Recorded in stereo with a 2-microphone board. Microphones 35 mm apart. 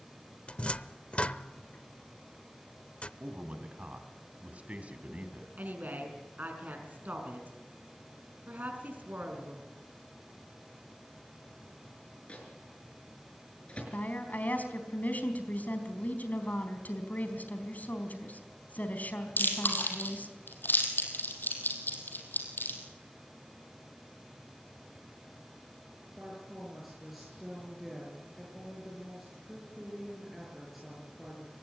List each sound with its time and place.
0.5 s a cupboard door: 35° left (ahead or behind), 0.7 m
3.2 s a man speaking: 40° right (ahead or behind), 3.5 m
5.6 s a woman speaking: 50° right (ahead or behind), 5 m
12.3 s a microwave: 35° left (ahead or behind), 6.5 m
13.9 s a woman speaking: 50° left (ahead or behind), 4 m
19.4 s chewing: 65° left (ahead or behind), 4 m
26.2 s a woman speaking: 5° right (ahead or behind), 7.5 m